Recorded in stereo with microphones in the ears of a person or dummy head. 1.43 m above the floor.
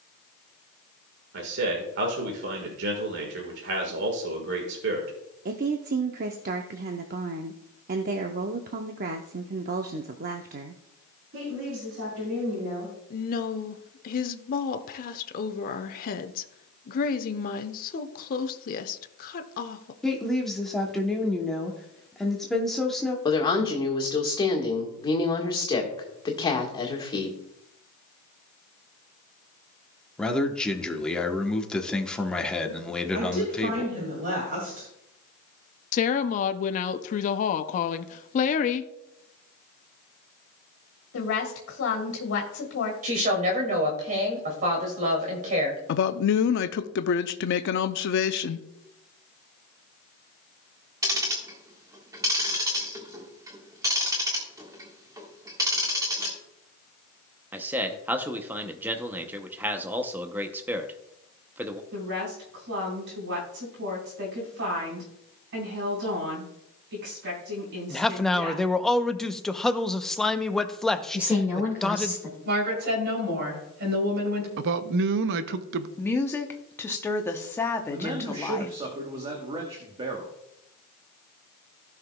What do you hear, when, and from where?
1.3 s a man speaking: 70° right (ahead or behind), 1.6 m
5.5 s a woman speaking: 45° right (ahead or behind), 0.6 m
11.3 s a woman speaking: 70° right (ahead or behind), 4.5 m
13.1 s a woman speaking: 45° left (ahead or behind), 0.9 m
20.0 s a woman speaking: centre (ahead or behind), 0.9 m
23.2 s a woman speaking: 25° left (ahead or behind), 1.7 m
30.2 s a man speaking: 5° left (ahead or behind), 1.1 m
33.1 s a woman speaking: 50° right (ahead or behind), 2.5 m
35.9 s a woman speaking: 45° left (ahead or behind), 0.5 m
41.1 s a woman speaking: 75° left (ahead or behind), 1.6 m
43.0 s a woman speaking: 45° right (ahead or behind), 2.5 m
45.9 s a man speaking: 65° left (ahead or behind), 0.6 m
51.0 s ticking: 20° right (ahead or behind), 1.5 m
57.5 s a man speaking: 10° right (ahead or behind), 0.8 m
61.9 s a woman speaking: 65° right (ahead or behind), 4.5 m
67.9 s a man speaking: 5° left (ahead or behind), 0.7 m
71.1 s a woman speaking: 10° right (ahead or behind), 2 m
72.5 s a woman speaking: 60° right (ahead or behind), 3.5 m
74.6 s a man speaking: 65° right (ahead or behind), 0.6 m
76.0 s a woman speaking: 10° left (ahead or behind), 0.8 m
77.9 s a man speaking: 30° right (ahead or behind), 1.2 m